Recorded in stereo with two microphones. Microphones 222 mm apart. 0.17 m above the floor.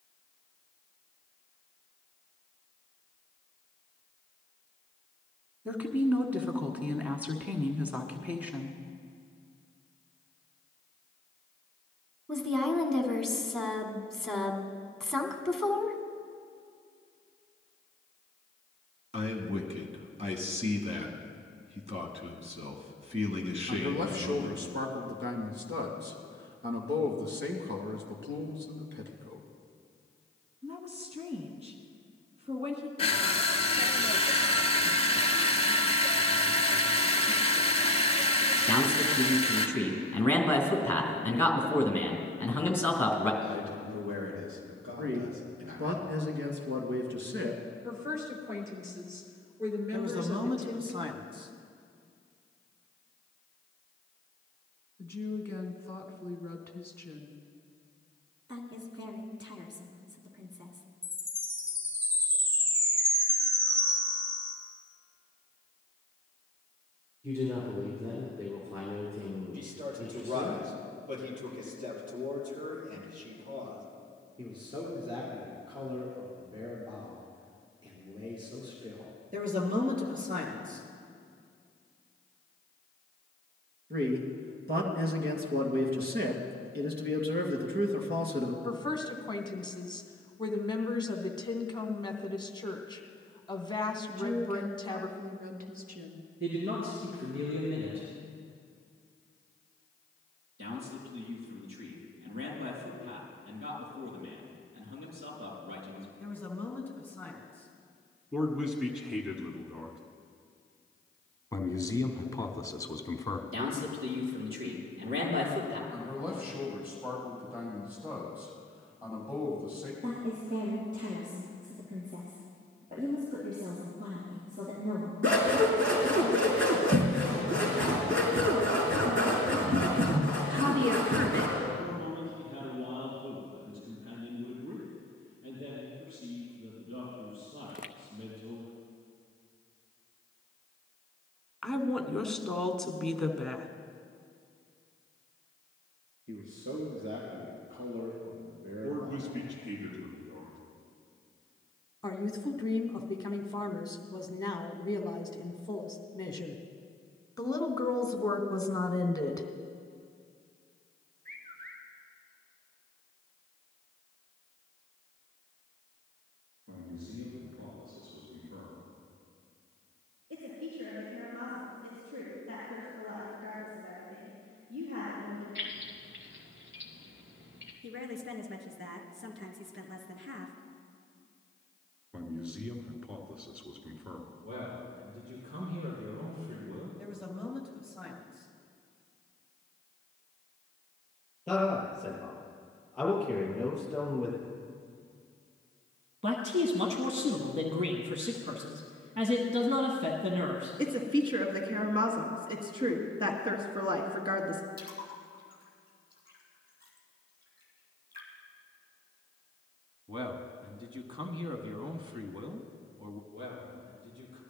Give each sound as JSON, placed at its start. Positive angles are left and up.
{"t": 5.7, "sound": "a woman speaking", "side_deg": -5, "distance_m": 1.4}
{"t": 12.3, "sound": "a woman speaking", "side_deg": 0, "distance_m": 1.3}
{"t": 19.1, "sound": "a man speaking", "side_deg": -30, "distance_m": 1.9}
{"t": 23.7, "sound": "a man speaking", "side_deg": -50, "distance_m": 2.5}
{"t": 30.6, "sound": "a woman speaking", "side_deg": -30, "distance_m": 1.4}
{"t": 33.0, "sound": "crushing", "side_deg": 25, "distance_m": 0.5}
{"t": 38.7, "sound": "a man speaking", "side_deg": 10, "distance_m": 2.0}
{"t": 43.4, "sound": "a man speaking", "side_deg": -75, "distance_m": 4.5}
{"t": 45.0, "sound": "a man speaking", "side_deg": -55, "distance_m": 1.8}
{"t": 47.8, "sound": "a woman speaking", "side_deg": -15, "distance_m": 3.0}
{"t": 49.9, "sound": "a man speaking", "side_deg": -25, "distance_m": 1.5}
{"t": 55.0, "sound": "a woman speaking", "side_deg": 10, "distance_m": 1.4}
{"t": 58.5, "sound": "a woman speaking", "side_deg": -20, "distance_m": 2.0}
{"t": 61.0, "sound": "a chime", "side_deg": -45, "distance_m": 5.0}
{"t": 67.2, "sound": "a man speaking", "side_deg": -15, "distance_m": 2.5}
{"t": 69.5, "sound": "a man speaking", "side_deg": -35, "distance_m": 5.0}
{"t": 74.4, "sound": "a man speaking", "side_deg": -20, "distance_m": 3.5}
{"t": 79.3, "sound": "a man speaking", "side_deg": -40, "distance_m": 3.0}
{"t": 83.9, "sound": "a man speaking", "side_deg": -45, "distance_m": 2.5}
{"t": 88.6, "sound": "a woman speaking", "side_deg": 20, "distance_m": 1.1}
{"t": 94.1, "sound": "a woman speaking", "side_deg": -40, "distance_m": 1.4}
{"t": 96.4, "sound": "a man speaking", "side_deg": -65, "distance_m": 3.0}
{"t": 100.6, "sound": "a man speaking", "side_deg": -75, "distance_m": 5.5}
{"t": 106.2, "sound": "a man speaking", "side_deg": 10, "distance_m": 1.7}
{"t": 108.3, "sound": "a man speaking", "side_deg": -5, "distance_m": 1.2}
{"t": 111.5, "sound": "a man speaking", "side_deg": 15, "distance_m": 1.1}
{"t": 113.5, "sound": "a man speaking", "side_deg": -70, "distance_m": 5.0}
{"t": 115.9, "sound": "a man speaking", "side_deg": -10, "distance_m": 6.0}
{"t": 120.0, "sound": "a woman speaking", "side_deg": -35, "distance_m": 3.5}
{"t": 125.2, "sound": "scissors", "side_deg": -65, "distance_m": 5.0}
{"t": 130.5, "sound": "a woman speaking", "side_deg": -55, "distance_m": 2.5}
{"t": 131.8, "sound": "a man speaking", "side_deg": -70, "distance_m": 4.5}
{"t": 137.6, "sound": "footsteps", "side_deg": -40, "distance_m": 0.6}
{"t": 141.6, "sound": "a woman speaking", "side_deg": 0, "distance_m": 1.2}
{"t": 146.3, "sound": "a man speaking", "side_deg": -65, "distance_m": 2.5}
{"t": 148.8, "sound": "a man speaking", "side_deg": -55, "distance_m": 4.5}
{"t": 152.0, "sound": "a woman speaking", "side_deg": 20, "distance_m": 1.0}
{"t": 157.4, "sound": "a woman speaking", "side_deg": 15, "distance_m": 1.2}
{"t": 161.2, "sound": "a bird", "side_deg": -40, "distance_m": 2.0}
{"t": 166.7, "sound": "a man speaking", "side_deg": -80, "distance_m": 5.5}
{"t": 170.3, "sound": "a woman speaking", "side_deg": -70, "distance_m": 4.5}
{"t": 175.6, "sound": "keys jangling", "side_deg": -60, "distance_m": 2.5}
{"t": 177.8, "sound": "a woman speaking", "side_deg": -60, "distance_m": 2.0}
{"t": 182.1, "sound": "a man speaking", "side_deg": -5, "distance_m": 1.9}
{"t": 184.4, "sound": "a man speaking", "side_deg": -75, "distance_m": 4.5}
{"t": 187.0, "sound": "a man speaking", "side_deg": -5, "distance_m": 3.5}
{"t": 191.5, "sound": "a man speaking", "side_deg": 5, "distance_m": 5.5}
{"t": 196.2, "sound": "a man speaking", "side_deg": -30, "distance_m": 1.2}
{"t": 200.8, "sound": "a woman speaking", "side_deg": -20, "distance_m": 1.9}
{"t": 204.8, "sound": "a splash", "side_deg": -45, "distance_m": 2.5}
{"t": 210.1, "sound": "a man speaking", "side_deg": -25, "distance_m": 1.2}
{"t": 213.3, "sound": "a man speaking", "side_deg": -55, "distance_m": 4.5}